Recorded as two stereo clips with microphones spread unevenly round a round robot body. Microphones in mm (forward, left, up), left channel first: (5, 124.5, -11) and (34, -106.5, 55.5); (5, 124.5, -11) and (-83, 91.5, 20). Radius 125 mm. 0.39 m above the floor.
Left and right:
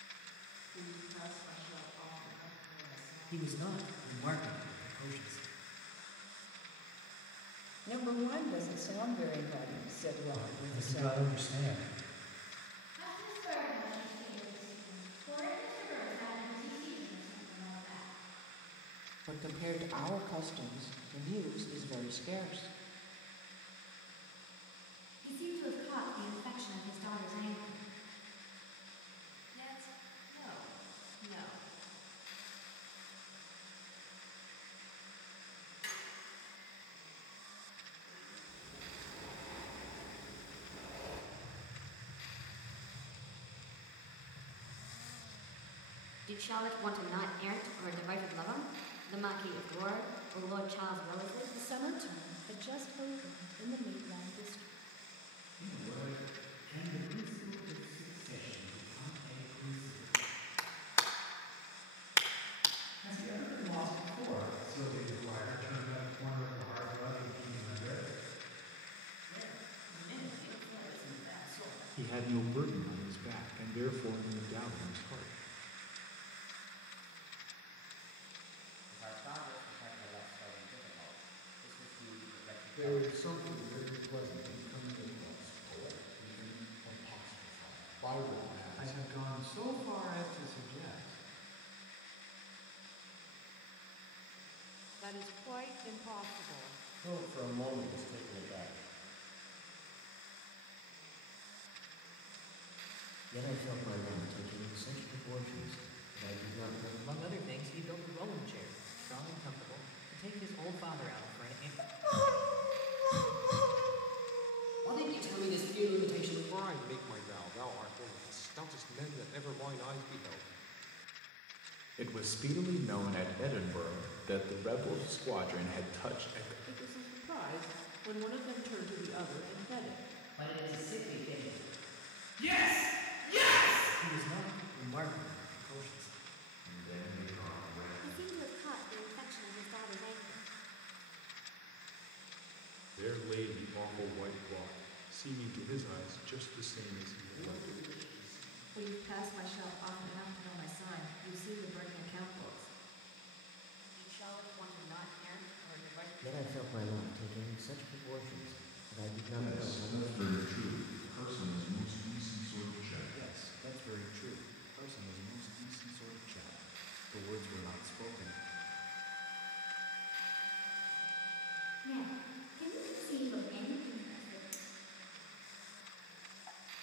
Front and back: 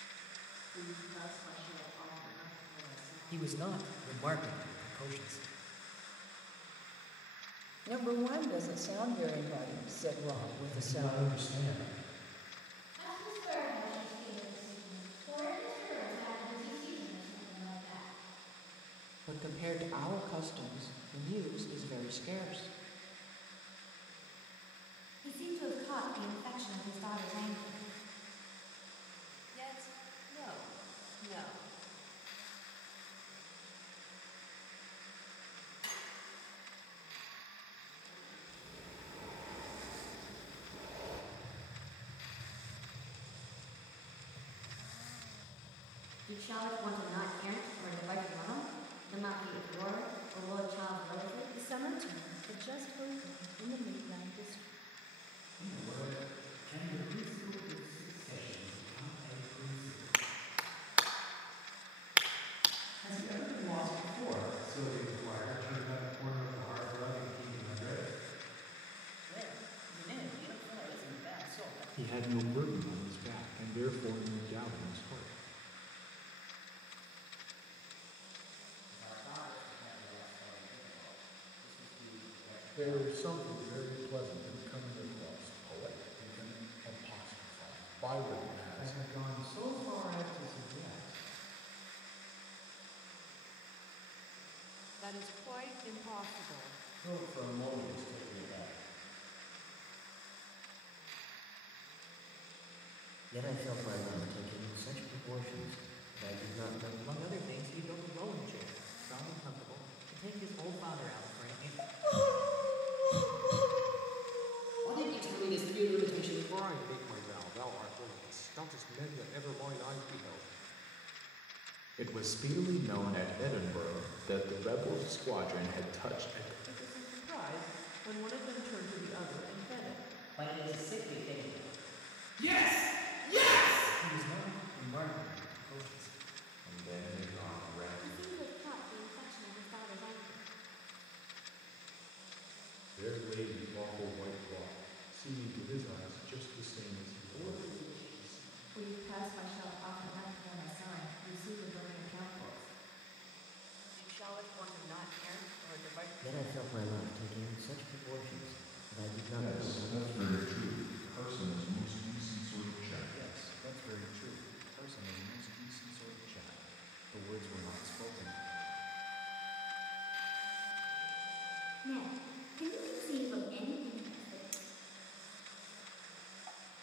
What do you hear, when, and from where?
0.7 s a woman speaking: 95° left, 4 m
3.3 s a man speaking: 100° left, 1.4 m
7.9 s a woman speaking: 140° left, 1.2 m
10.3 s a man speaking: 15° left, 2.5 m
13.0 s a woman speaking: 55° left, 4 m
19.3 s a woman speaking: 165° right, 0.9 m
25.2 s a woman speaking: 85° left, 3 m
29.5 s a woman speaking: 95° left, 2.5 m
35.8 s a squeak: 55° left, 2 m
38.5 s breathing: 140° left, 1.5 m
41.3 s tapping: 90° left, 3 m
46.3 s a woman speaking: 80° right, 1.2 m
51.5 s a woman speaking: 160° right, 1.0 m
55.6 s a man speaking: 90° left, 3.5 m
60.1 s a clap: 100° left, 0.7 m
63.0 s a man speaking: 100° left, 3.5 m
69.3 s a man speaking: 110° left, 2.5 m
72.0 s a man speaking: 170° right, 0.8 m
78.9 s a man speaking: 10° left, 1.9 m
82.8 s a man speaking: 120° left, 2.5 m
88.8 s a man speaking: 110° right, 1.5 m
95.0 s a woman speaking: 60° left, 0.8 m
97.0 s a man speaking: 5° left, 2 m
103.3 s a man speaking: 115° left, 1.7 m
107.0 s a man speaking: 135° left, 1.3 m
111.8 s crying: 45° left, 0.9 m
114.8 s a man speaking: 35° left, 3 m
116.5 s a man speaking: 135° left, 0.9 m
122.0 s a man speaking: 165° left, 1.0 m
126.7 s a woman speaking: 10° right, 1.0 m
130.4 s a man speaking: 90° left, 2.5 m
132.4 s a shout: 70° left, 4.5 m
134.0 s a man speaking: 30° left, 2 m
136.7 s a man speaking: 100° left, 2 m
138.0 s a woman speaking: 105° right, 0.9 m
143.0 s a man speaking: 80° right, 0.9 m
147.3 s a man speaking: 70° left, 5 m
148.8 s a woman speaking: 70° right, 1.4 m
154.0 s a woman speaking: 120° left, 1.6 m
156.2 s a man speaking: 50° left, 1.0 m
159.4 s a man speaking: 80° left, 2.5 m
163.1 s a man speaking: 145° right, 1.0 m
168.2 s a flute: 110° left, 2.5 m
171.8 s a woman speaking: 100° left, 4 m
174.5 s a clink: 165° left, 1.3 m